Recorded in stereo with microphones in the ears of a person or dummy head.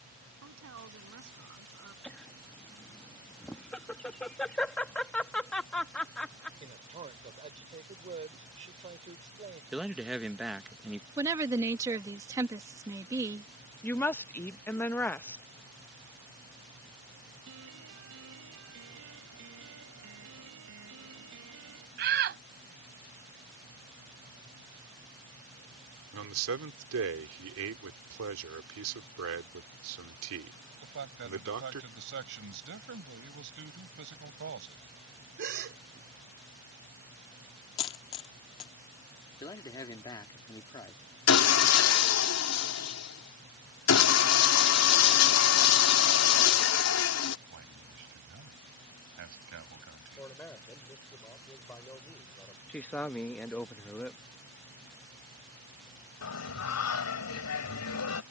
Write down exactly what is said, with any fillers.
Hotels and restaurants are pets. In a torrent of agitated words, she tried to explain. Delighted to have him back, and he... Whatever the nature of these tempests may be... You must eat and then rest. On the seventh day, he ate with pleasure a piece of bread with some tea. The fact that the it doctor affected the sections differently was due to physical causes. Delighted to have him back, and he cried. Why do you wish to know? Asked Cavalcanti. For an American, Mister Moss was by no means not a... She saw me and opened her lips.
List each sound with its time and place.
0.4 s a woman speaking: 65° right (ahead or behind)
2.0 s laughter: 10° left (ahead or behind)
6.6 s a man speaking: 30° right (ahead or behind)
9.7 s a man speaking: 5° right (ahead or behind)
11.2 s a woman speaking: 15° right (ahead or behind)
13.8 s a woman speaking: 10° left (ahead or behind)
17.5 s a piano: 75° right (ahead or behind)
22.0 s a shout: 60° right (ahead or behind)
26.1 s a man speaking: 80° right
30.8 s a man speaking: 65° right (ahead or behind)
35.4 s a gasp: 55° right (ahead or behind)
37.8 s a dropped coin: 25° left (ahead or behind)
39.4 s a man speaking: 25° left (ahead or behind)
41.3 s sawing: 75° left (ahead or behind)
47.5 s a man speaking: 60° right (ahead or behind)
50.2 s a man speaking: 15° left (ahead or behind)
52.7 s a man speaking: 10° left (ahead or behind)
56.2 s singing: 85° left